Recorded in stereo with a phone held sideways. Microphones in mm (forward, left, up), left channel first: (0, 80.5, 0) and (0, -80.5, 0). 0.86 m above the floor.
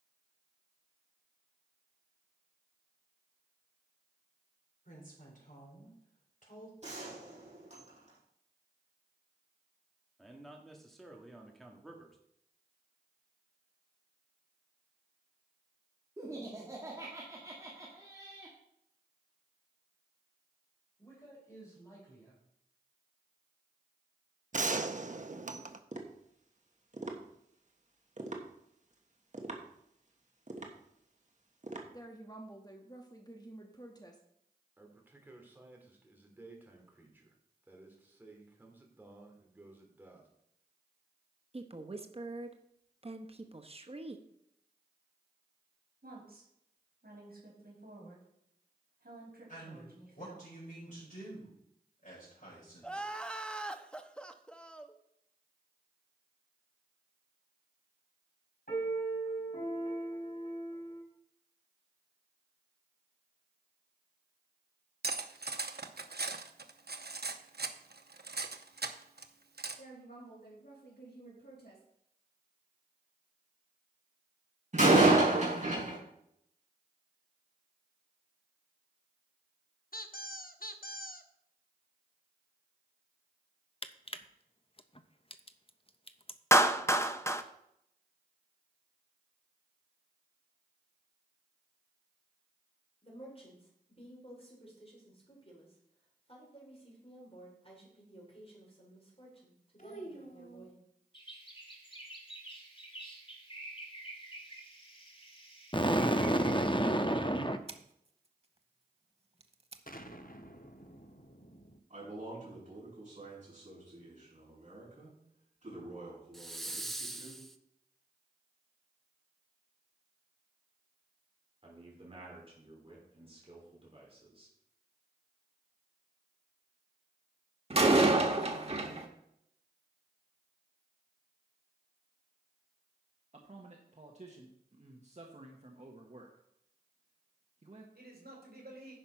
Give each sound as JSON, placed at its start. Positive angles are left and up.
{"t": 4.8, "sound": "a woman speaking", "side_deg": 55, "distance_m": 3.5}
{"t": 6.8, "sound": "a gunshot", "side_deg": -45, "distance_m": 6.5}
{"t": 10.2, "sound": "a man speaking", "side_deg": 0, "distance_m": 1.5}
{"t": 16.2, "sound": "laughter", "side_deg": -20, "distance_m": 1.8}
{"t": 21.0, "sound": "a man speaking", "side_deg": 20, "distance_m": 3.5}
{"t": 24.5, "sound": "a gunshot", "side_deg": -50, "distance_m": 0.7}
{"t": 25.9, "sound": "tapping", "side_deg": -50, "distance_m": 1.3}
{"t": 31.9, "sound": "a woman speaking", "side_deg": 25, "distance_m": 1.0}
{"t": 34.8, "sound": "a man speaking", "side_deg": -10, "distance_m": 2.5}
{"t": 41.5, "sound": "a woman speaking", "side_deg": -35, "distance_m": 1.0}
{"t": 46.0, "sound": "a woman speaking", "side_deg": -75, "distance_m": 4.5}
{"t": 49.5, "sound": "a man speaking", "side_deg": 50, "distance_m": 4.5}
{"t": 52.8, "sound": "crying", "side_deg": 5, "distance_m": 0.6}
{"t": 58.7, "sound": "a piano", "side_deg": 65, "distance_m": 5.0}
{"t": 65.0, "sound": "cutlery clinking", "side_deg": -80, "distance_m": 0.7}
{"t": 69.8, "sound": "a woman speaking", "side_deg": 80, "distance_m": 3.5}
{"t": 74.7, "sound": "a door slam", "side_deg": -45, "distance_m": 6.0}
{"t": 79.9, "sound": "a squeak", "side_deg": 60, "distance_m": 0.7}
{"t": 83.8, "sound": "crushing", "side_deg": 35, "distance_m": 0.5}
{"t": 86.5, "sound": "a clap", "side_deg": 15, "distance_m": 0.6}
{"t": 93.0, "sound": "a woman speaking", "side_deg": 35, "distance_m": 4.0}
{"t": 99.8, "sound": "a child speaking", "side_deg": 60, "distance_m": 3.0}
{"t": 101.1, "sound": "a bird", "side_deg": 30, "distance_m": 1.8}
{"t": 105.7, "sound": "an explosion", "side_deg": 30, "distance_m": 0.6}
{"t": 107.7, "sound": "scissors", "side_deg": -40, "distance_m": 0.8}
{"t": 109.9, "sound": "an explosion", "side_deg": 60, "distance_m": 0.7}
{"t": 111.9, "sound": "a man speaking", "side_deg": -45, "distance_m": 6.5}
{"t": 116.3, "sound": "a hiss", "side_deg": 0, "distance_m": 0.6}
{"t": 121.6, "sound": "a man speaking", "side_deg": -35, "distance_m": 3.0}
{"t": 127.7, "sound": "a door slam", "side_deg": -40, "distance_m": 1.2}
{"t": 133.3, "sound": "a man speaking", "side_deg": -45, "distance_m": 1.1}
{"t": 137.9, "sound": "a man speaking", "side_deg": -80, "distance_m": 4.0}